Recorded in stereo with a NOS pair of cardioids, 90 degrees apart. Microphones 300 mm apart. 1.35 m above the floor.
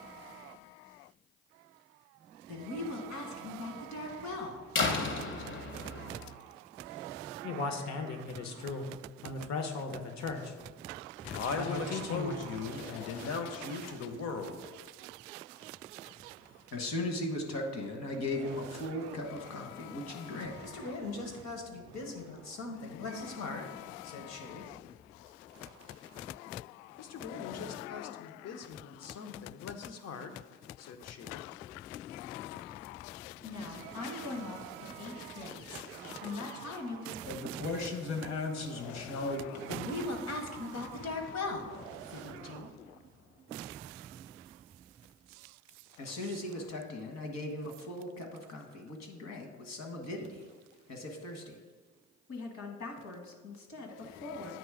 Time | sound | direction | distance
2.5 | a woman speaking | 70° left | 1.8 m
4.8 | a door slam | 45° left | 1.0 m
7.4 | a man speaking | 65° left | 1.0 m
11.3 | a man speaking | 55° left | 1.0 m
16.7 | a man speaking | 60° left | 1.3 m
20.6 | a man speaking | 70° left | 1.4 m
27.0 | a man speaking | 55° left | 0.8 m
33.4 | a woman speaking | 70° left | 1.6 m
37.2 | a man speaking | 65° left | 1.3 m
39.7 | a woman speaking | 60° left | 1.2 m
46.0 | a man speaking | 60° left | 1.3 m
52.3 | a woman speaking | 70° left | 1.6 m